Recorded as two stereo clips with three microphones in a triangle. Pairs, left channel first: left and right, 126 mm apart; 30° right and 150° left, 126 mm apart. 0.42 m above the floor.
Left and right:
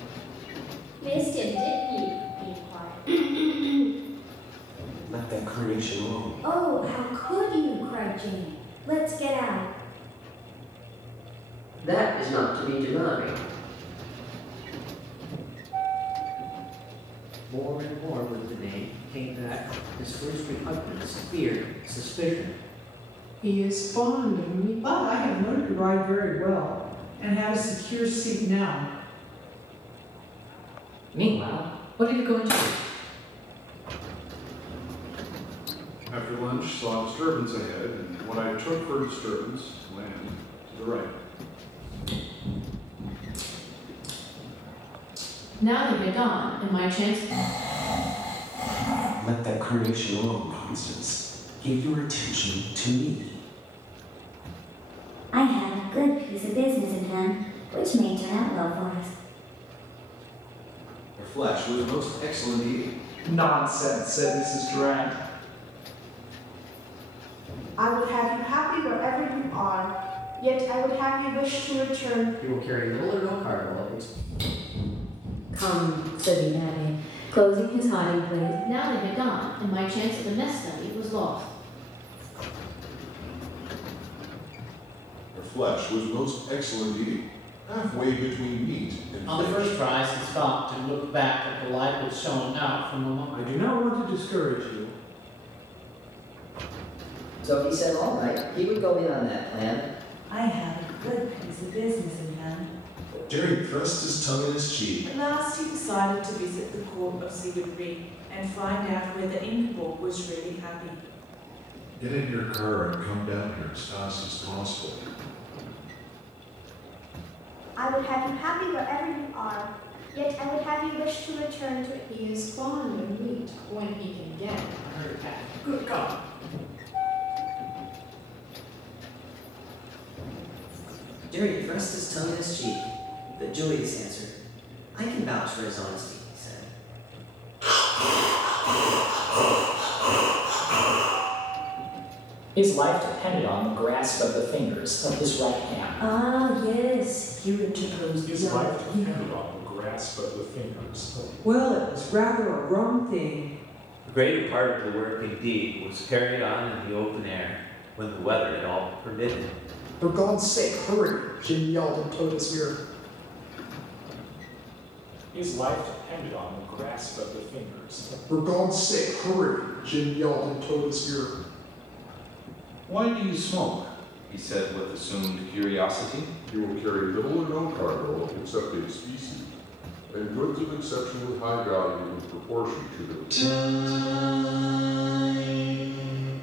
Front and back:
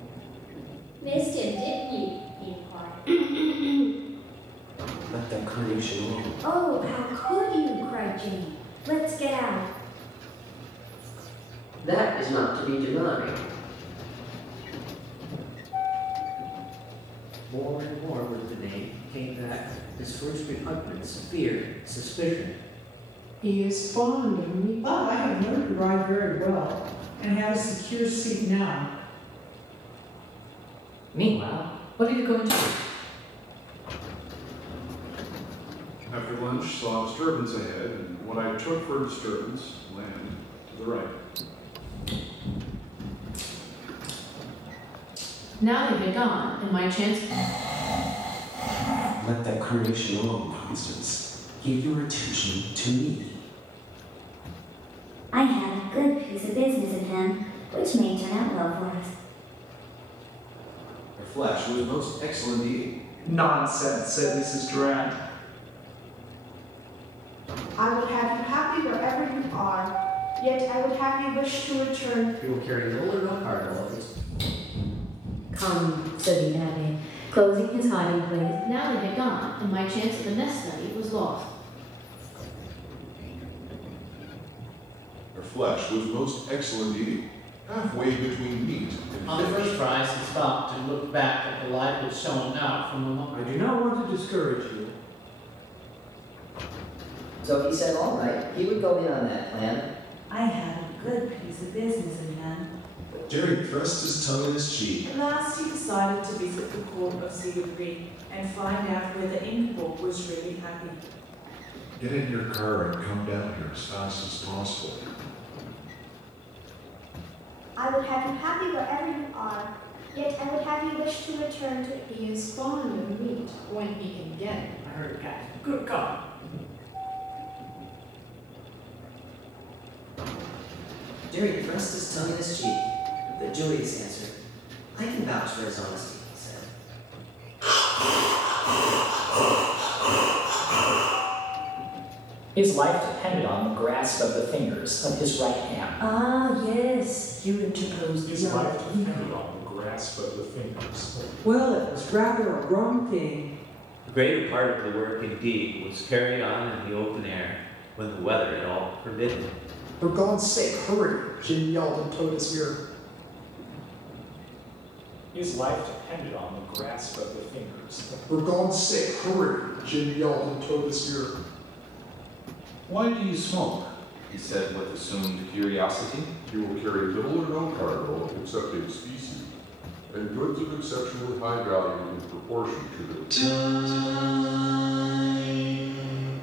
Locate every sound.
1.0 s a woman speaking: 15° left, 1.2 m
3.1 s throat clearing: 135° right, 0.8 m
5.1 s a woman speaking: 155° right, 0.8 m
6.4 s a woman speaking: 110° right, 1.1 m
11.8 s a woman speaking: 25° left, 1.6 m
17.5 s a man speaking: 25° right, 0.8 m
23.4 s a woman speaking: 145° left, 0.8 m
24.8 s a woman speaking: 35° left, 1.8 m
31.1 s a man speaking: 70° right, 1.2 m
32.5 s crushing: 15° left, 0.5 m
36.1 s a man speaking: 30° right, 0.8 m
41.8 s chewing: 30° right, 0.7 m
45.6 s a woman speaking: 60° left, 1.5 m
47.3 s snoring: 40° left, 0.6 m
49.2 s a woman speaking: 5° left, 1.7 m
55.3 s a woman speaking: 125° right, 1.7 m
61.2 s a man speaking: 35° left, 1.2 m
63.3 s a woman speaking: 55° left, 1.6 m
67.8 s a woman speaking: 50° right, 1.5 m
72.4 s a man speaking: 110° left, 1.1 m
74.2 s chewing: 70° right, 1.6 m
75.5 s a woman speaking: 80° left, 0.8 m
78.6 s a woman speaking: 135° right, 0.9 m
85.3 s a man speaking: 75° left, 0.9 m
89.3 s a man speaking: 135° right, 1.9 m
93.3 s a man speaking: 120° right, 1.8 m
97.4 s a man speaking: 40° left, 1.5 m
100.3 s a woman speaking: 105° right, 1.5 m
103.3 s a man speaking: 5° left, 1.9 m
105.0 s a woman speaking: 5° left, 1.1 m
112.0 s a man speaking: 105° right, 0.9 m
117.8 s a woman speaking: 160° left, 0.8 m
122.1 s a woman speaking: 85° right, 0.8 m
124.8 s a man speaking: 80° left, 1.2 m
131.3 s a man speaking: 20° right, 1.1 m
137.6 s breathing: 85° right, 1.2 m
142.6 s a man speaking: 45° left, 1.2 m
146.0 s a woman speaking: 135° right, 2.0 m
148.3 s a man speaking: 160° right, 1.4 m
151.4 s a woman speaking: 145° right, 1.2 m
154.1 s a man speaking: 140° right, 1.0 m
160.0 s a woman speaking: 120° left, 0.8 m
165.3 s a man speaking: 105° right, 1.9 m
168.3 s a woman speaking: 120° right, 1.6 m
172.9 s a man speaking: 10° right, 1.3 m
176.5 s a man speaking: 100° left, 0.9 m
183.3 s singing: 115° right, 1.3 m